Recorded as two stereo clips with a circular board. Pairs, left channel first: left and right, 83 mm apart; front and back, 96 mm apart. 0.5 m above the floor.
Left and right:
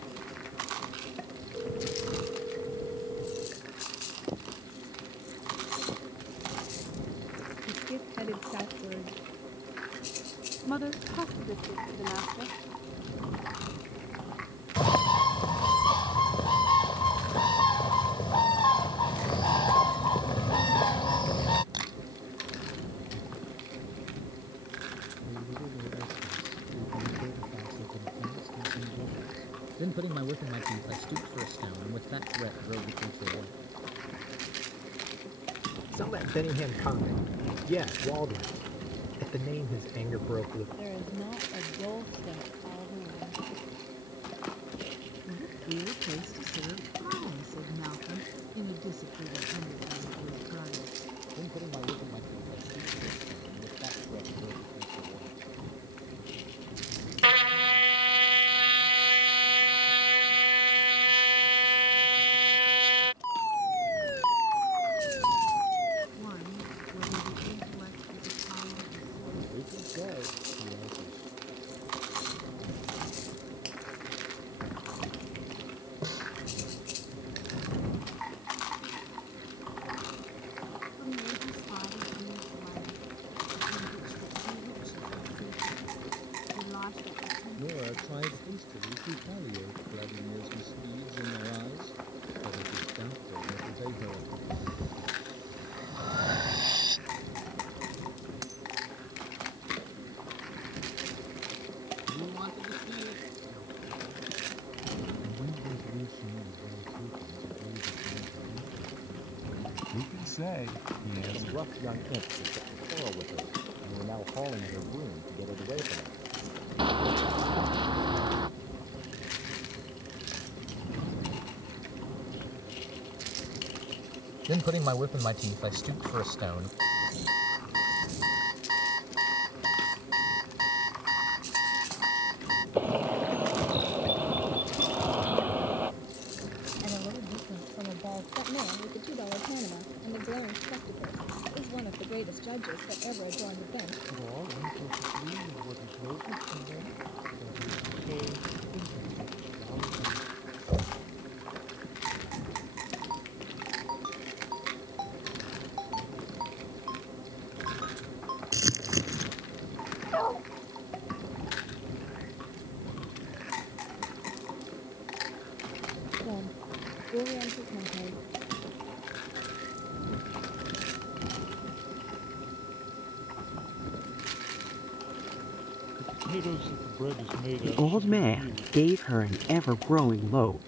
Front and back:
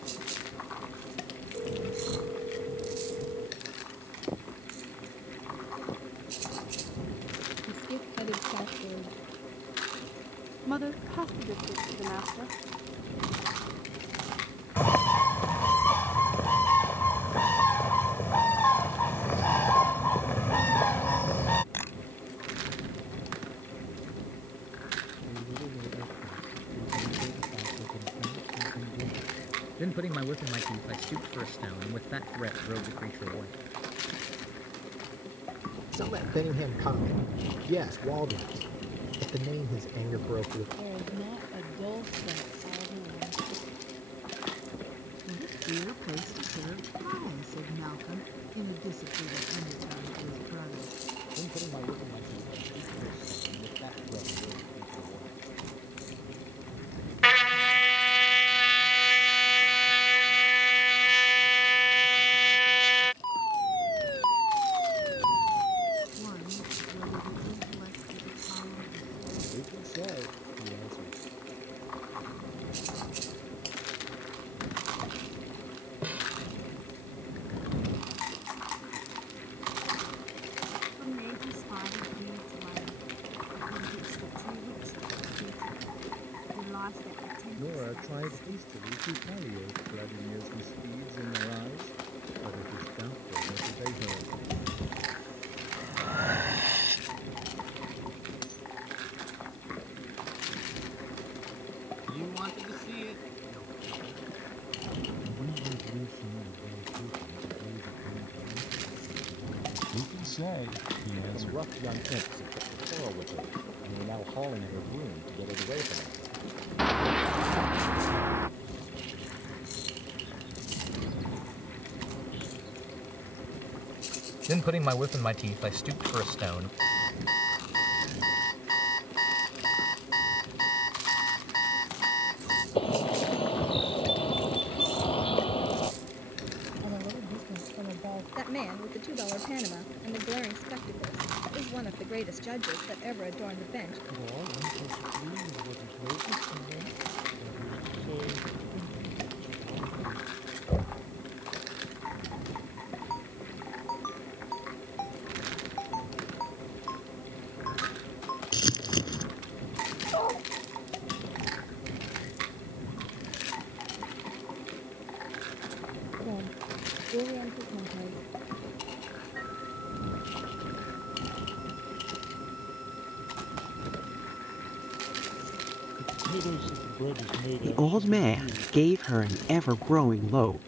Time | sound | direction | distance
1.5 | a phone ringing | 160° right | ?
4.3 | footsteps | 120° right | ?
7.7 | a woman speaking | 25° right | ?
10.7 | a woman speaking | 115° left | ?
14.8 | a bird | 70° left | ?
21.7 | a camera shutter | 65° right | ?
25.3 | a man speaking | 70° right | ?
29.8 | a man speaking | 80° right | ?
35.9 | a man speaking | 150° left | ?
40.8 | a woman speaking | 160° left | ?
45.3 | a woman speaking | 130° right | ?
51.4 | a man speaking | 45° right | ?
57.2 | a trumpet | 85° right | ?
63.2 | a fire alarm | 35° left | ?
66.2 | a woman speaking | 40° left | ?
69.5 | a man speaking | 50° right | ?
73.7 | a finger snap | 10° right | ?
76.0 | a snare drum | 110° right | ?
81.0 | a woman speaking | 120° left | ?
87.6 | a man speaking | 120° right | ?
94.5 | breathing | 115° right | ?
98.4 | a dropped coin | 40° right | ?
102.1 | a man speaking | 90° right | ?
105.2 | a man speaking | 120° right | ?
109.9 | a man speaking | 35° left | ?
111.3 | a man speaking | 140° right | ?
116.8 | running footsteps | 90° right | ?
118.6 | a bird | 150° right | ?
124.5 | a man speaking | 100° right | ?
126.8 | an alarm clock | 45° right | ?
132.8 | a bird | 20° right | ?
136.8 | a woman speaking | 165° right | ?
138.4 | a woman speaking | 90° left | ?
144.1 | a man speaking | 165° right | ?
150.7 | knocking | 50° right | ?
153.1 | a ringtone | 60° right | ?
158.5 | crumpling | 40° right | ?
160.1 | a dog barking | 15° left | ?
166.2 | a woman speaking | 155° left | ?
169.3 | a flute | 90° right | ?
176.0 | a man speaking | 10° right | ?
177.6 | a woman speaking | 80° left | ?